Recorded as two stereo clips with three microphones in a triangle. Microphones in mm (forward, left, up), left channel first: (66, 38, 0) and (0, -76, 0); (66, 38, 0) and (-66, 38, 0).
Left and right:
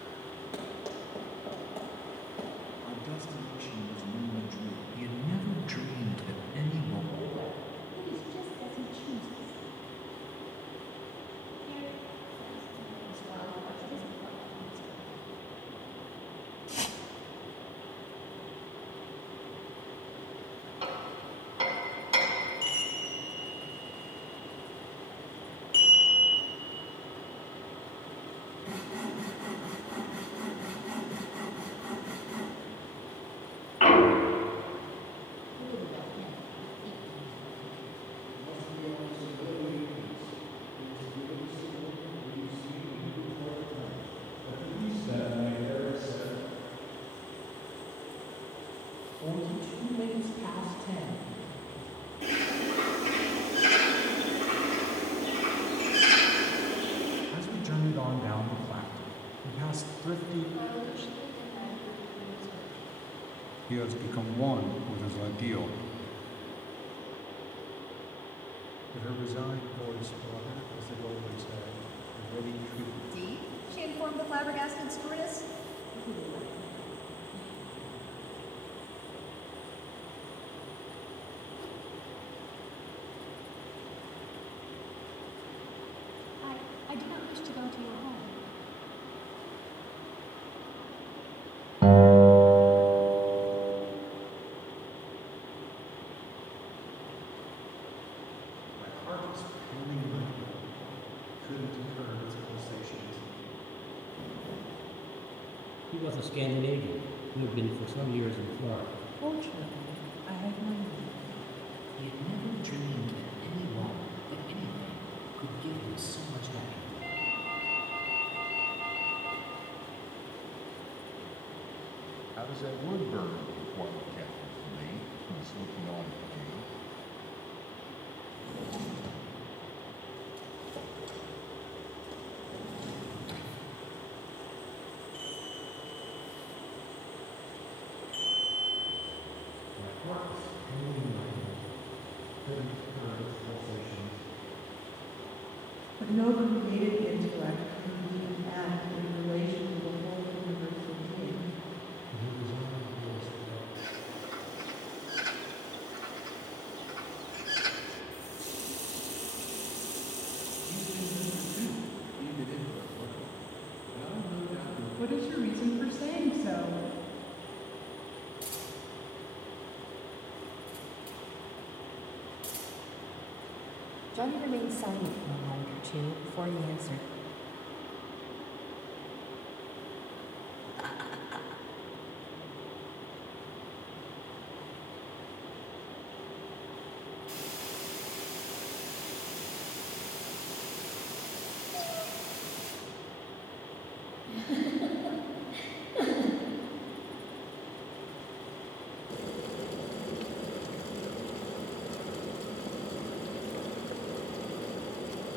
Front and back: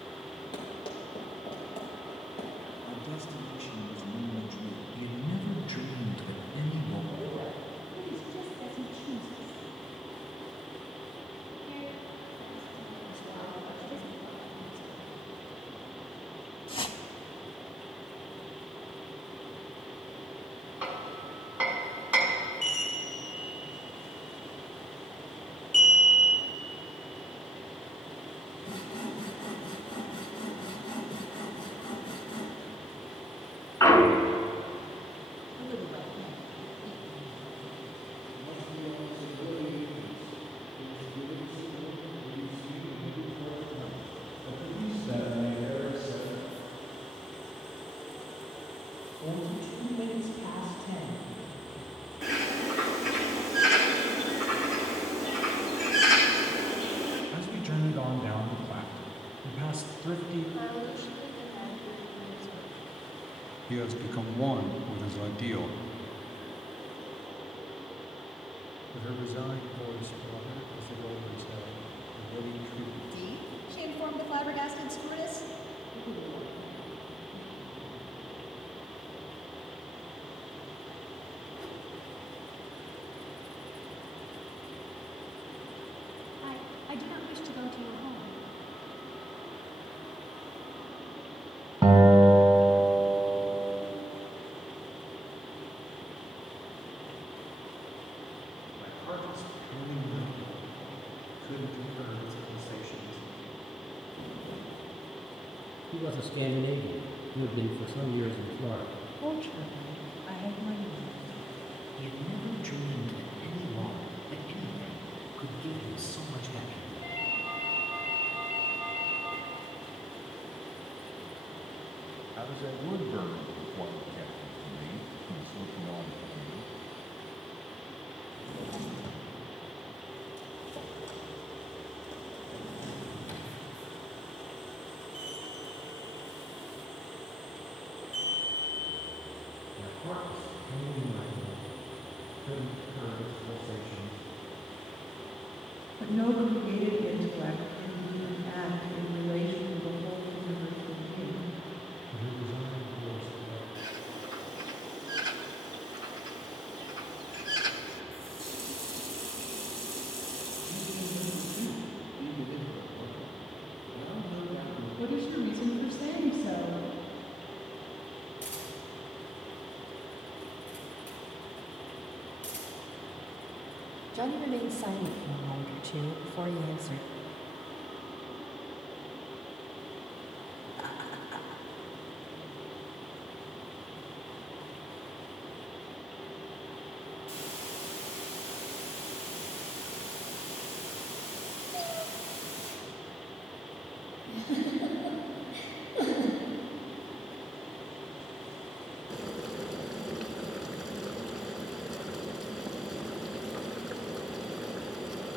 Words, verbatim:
Our destination was no dream. He had never dreamed of it anymore. It is just as he chooses. Here, forty-two minutes past ten. As we journeyed on down the platform, we passed thrifty. He has become one with his ideal. With her resigned voice brought back as it always had, a ready tribute. Dee? She informed the flabbergasted stewardess. I do not wish to go to your home. My heart was pounding limp. Couldn't hear its pulsations. He was a Scandinavian who had been for some years in Florida. Fortunately, I had money. He had never dreamed that any law, that anything, could give him so much happiness. How does that wood burn? Inquired the captain from me, who was looking on at me. My heart was pounding my head. Couldn't hear its pulsations. But no creative intellect can even act in relation to the whole universal being. What is your reason for saying so? Johnny remained silent for a moment or two before he answered.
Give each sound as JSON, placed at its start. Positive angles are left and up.
{"t": 0.5, "sound": "running footsteps", "azimuth_deg": -55, "distance_m": 4.0}
{"t": 2.8, "sound": "a man speaking", "azimuth_deg": -15, "distance_m": 2.0}
{"t": 4.9, "sound": "a man speaking", "azimuth_deg": -25, "distance_m": 2.0}
{"t": 7.1, "sound": "a woman speaking", "azimuth_deg": -125, "distance_m": 1.5}
{"t": 11.7, "sound": "a woman speaking", "azimuth_deg": -60, "distance_m": 3.0}
{"t": 13.1, "sound": "a woman speaking", "azimuth_deg": -50, "distance_m": 5.0}
{"t": 16.7, "sound": "a whoosh", "azimuth_deg": 45, "distance_m": 0.6}
{"t": 20.8, "sound": "hammering", "azimuth_deg": -105, "distance_m": 2.0}
{"t": 22.6, "sound": "a chime", "azimuth_deg": -10, "distance_m": 3.0}
{"t": 28.6, "sound": "sawing", "azimuth_deg": -40, "distance_m": 1.2}
{"t": 33.8, "sound": "a clunk", "azimuth_deg": 65, "distance_m": 0.9}
{"t": 35.6, "sound": "a woman speaking", "azimuth_deg": -115, "distance_m": 3.0}
{"t": 38.3, "sound": "a man speaking", "azimuth_deg": -70, "distance_m": 4.0}
{"t": 44.5, "sound": "a man speaking", "azimuth_deg": -100, "distance_m": 4.5}
{"t": 49.2, "sound": "a woman speaking", "azimuth_deg": -15, "distance_m": 5.5}
{"t": 52.2, "sound": "a bird", "azimuth_deg": -90, "distance_m": 3.0}
{"t": 57.3, "sound": "a man speaking", "azimuth_deg": -110, "distance_m": 1.6}
{"t": 60.5, "sound": "a woman speaking", "azimuth_deg": 60, "distance_m": 1.6}
{"t": 63.7, "sound": "a man speaking", "azimuth_deg": 75, "distance_m": 0.9}
{"t": 68.9, "sound": "a man speaking", "azimuth_deg": 30, "distance_m": 1.1}
{"t": 73.1, "sound": "a woman speaking", "azimuth_deg": 0, "distance_m": 1.6}
{"t": 75.9, "sound": "a woman speaking", "azimuth_deg": -40, "distance_m": 4.0}
{"t": 81.6, "sound": "a whoosh", "azimuth_deg": 95, "distance_m": 1.1}
{"t": 86.4, "sound": "a woman speaking", "azimuth_deg": -150, "distance_m": 1.2}
{"t": 91.8, "sound": "a guitar", "azimuth_deg": -125, "distance_m": 1.4}
{"t": 98.8, "sound": "a man speaking", "azimuth_deg": -60, "distance_m": 3.5}
{"t": 104.1, "sound": "crumpling", "azimuth_deg": -30, "distance_m": 5.5}
{"t": 105.9, "sound": "a man speaking", "azimuth_deg": -125, "distance_m": 2.5}
{"t": 109.2, "sound": "a woman speaking", "azimuth_deg": -75, "distance_m": 1.1}
{"t": 112.0, "sound": "a man speaking", "azimuth_deg": -80, "distance_m": 2.5}
{"t": 117.0, "sound": "a ringtone", "azimuth_deg": -40, "distance_m": 4.5}
{"t": 122.4, "sound": "a man speaking", "azimuth_deg": 130, "distance_m": 1.2}
{"t": 128.3, "sound": "a drawer", "azimuth_deg": -70, "distance_m": 3.0}
{"t": 135.1, "sound": "a chime", "azimuth_deg": -25, "distance_m": 5.0}
{"t": 139.8, "sound": "a man speaking", "azimuth_deg": -115, "distance_m": 4.0}
{"t": 146.0, "sound": "a woman speaking", "azimuth_deg": -70, "distance_m": 1.8}
{"t": 152.1, "sound": "a man speaking", "azimuth_deg": -115, "distance_m": 1.3}
{"t": 153.8, "sound": "a bird", "azimuth_deg": -150, "distance_m": 0.6}
{"t": 158.1, "sound": "a running tap", "azimuth_deg": -115, "distance_m": 2.5}
{"t": 160.7, "sound": "a man speaking", "azimuth_deg": -25, "distance_m": 3.5}
{"t": 165.0, "sound": "a woman speaking", "azimuth_deg": -10, "distance_m": 1.7}
{"t": 168.4, "sound": "a camera shutter", "azimuth_deg": -75, "distance_m": 4.5}
{"t": 174.1, "sound": "a woman speaking", "azimuth_deg": -165, "distance_m": 1.1}
{"t": 180.7, "sound": "laughter", "azimuth_deg": -35, "distance_m": 1.2}
{"t": 187.3, "sound": "a hiss", "azimuth_deg": -40, "distance_m": 4.0}
{"t": 191.7, "sound": "a cat meowing", "azimuth_deg": 110, "distance_m": 0.8}
{"t": 194.3, "sound": "a giggle", "azimuth_deg": -20, "distance_m": 4.5}
{"t": 199.1, "sound": "boiling", "azimuth_deg": 95, "distance_m": 0.9}